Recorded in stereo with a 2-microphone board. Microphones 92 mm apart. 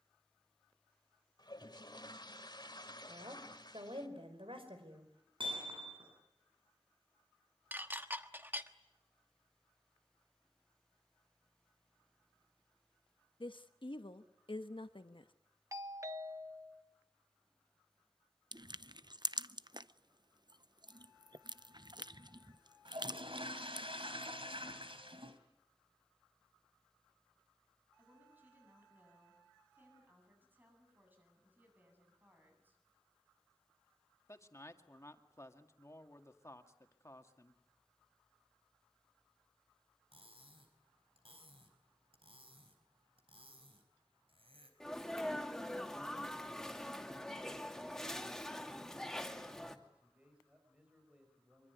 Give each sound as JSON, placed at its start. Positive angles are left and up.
{"t": 1.4, "sound": "a toilet flushing", "side_deg": 50, "distance_m": 1.5}
{"t": 3.1, "sound": "a woman speaking", "side_deg": -70, "distance_m": 5.0}
{"t": 5.4, "sound": "hammering", "side_deg": -60, "distance_m": 9.5}
{"t": 7.7, "sound": "dishes clattering", "side_deg": -20, "distance_m": 1.2}
{"t": 13.4, "sound": "a woman speaking", "side_deg": 65, "distance_m": 1.1}
{"t": 15.7, "sound": "a doorbell", "side_deg": -35, "distance_m": 1.0}
{"t": 18.5, "sound": "crushing", "side_deg": -50, "distance_m": 0.5}
{"t": 22.9, "sound": "a toilet flushing", "side_deg": -70, "distance_m": 2.5}
{"t": 28.0, "sound": "a woman speaking", "side_deg": -20, "distance_m": 9.0}
{"t": 34.3, "sound": "a man speaking", "side_deg": 30, "distance_m": 2.0}
{"t": 40.1, "sound": "cutlery clinking", "side_deg": -80, "distance_m": 4.5}
{"t": 44.8, "sound": "a sneeze", "side_deg": 5, "distance_m": 2.5}
{"t": 49.9, "sound": "a man speaking", "side_deg": -10, "distance_m": 5.5}